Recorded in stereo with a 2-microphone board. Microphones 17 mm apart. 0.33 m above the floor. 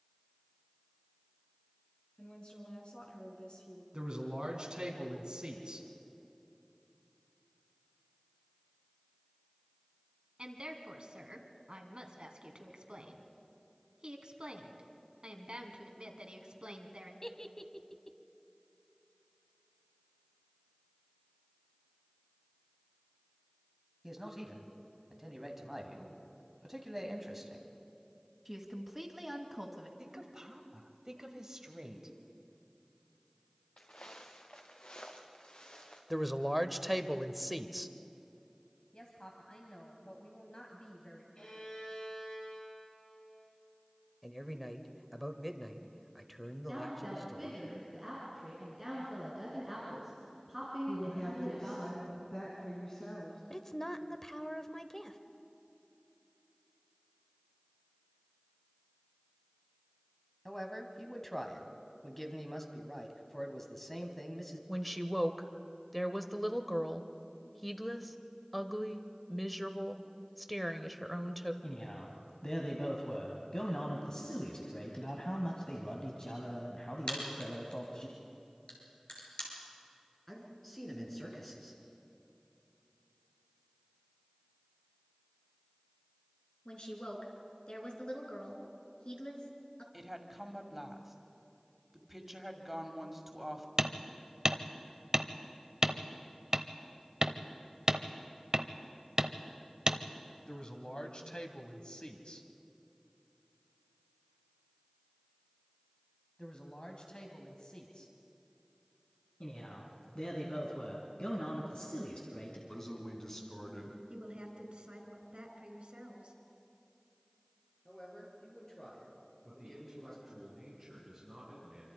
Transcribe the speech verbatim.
There was a large table with seats. "And therefore, sir, I must ask you to explain." He explained. I am bound to admit that he explained there. He is not even, at any rate to my view, particularly interesting. He is completely uncultivated. Think of Papa. Think of his straight. There was a large table and seats. Yes, Papa, I know, but we will not be very good. And every night, about midnight, I turned the latch of the store. Bigger, the apple tree, and down fell a dozen apples, popping you will have to decide that for yourselves. But it's not in the power of my gift. However, he would try it. McGivney must be right, for it was the same thing Missus When she woke, there was the little girl, heedless, ugly, miserable, staring at her own token. Anyhow, there they both were, going on at the silliest rate about how much they loved each other and how the old fellow thought she... I've seen him in circuses. When she woke, there was the little girl, heedless... It had come at last. The pitcher had gone once too often. There was a large table and seats. There was a large table and seats. Anyhow, there they both were, going on at the silliest rate. Presently discarded. You will have to decide about that for yourselves. However, he would try it. But the intellectual nature does not admit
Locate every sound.
2.2 s a woman speaking: 60° left (ahead or behind), 4 m
3.9 s a man speaking: 45° right (ahead or behind), 3 m
10.4 s a woman speaking: 60° right (ahead or behind), 2.5 m
17.2 s a giggle: 25° left (ahead or behind), 0.9 m
24.0 s a man speaking: 10° right (ahead or behind), 3 m
28.4 s a woman speaking: centre (ahead or behind), 1.8 m
30.0 s a woman speaking: 30° right (ahead or behind), 1.9 m
33.8 s footsteps: 70° left (ahead or behind), 1.9 m
36.1 s a man speaking: centre (ahead or behind), 0.9 m
38.9 s a woman speaking: 50° left (ahead or behind), 2 m
41.4 s a violin: 70° left (ahead or behind), 5.5 m
44.2 s a man speaking: centre (ahead or behind), 1.4 m
46.7 s a woman speaking: 10° right (ahead or behind), 4 m
50.9 s a woman speaking: 30° left (ahead or behind), 3 m
53.5 s a woman speaking: 20° left (ahead or behind), 1.0 m
60.5 s a man speaking: 10° left (ahead or behind), 2 m
64.7 s a woman speaking: centre (ahead or behind), 1.2 m
71.6 s a man speaking: 40° left (ahead or behind), 2 m
77.1 s a crack: 60° left (ahead or behind), 6 m
80.3 s a man speaking: 10° left (ahead or behind), 5 m
86.7 s a woman speaking: 60° left (ahead or behind), 4 m
89.9 s a woman speaking: 10° right (ahead or behind), 2 m
93.8 s hammering: 35° right (ahead or behind), 0.9 m
100.5 s a man speaking: 55° left (ahead or behind), 2 m
106.4 s a man speaking: 50° left (ahead or behind), 2 m
109.4 s a man speaking: 70° left (ahead or behind), 3.5 m
112.7 s a man speaking: 20° left (ahead or behind), 4 m
114.1 s a woman speaking: 75° right (ahead or behind), 4 m
117.8 s a man speaking: 30° left (ahead or behind), 7 m
119.4 s a man speaking: 20° right (ahead or behind), 6 m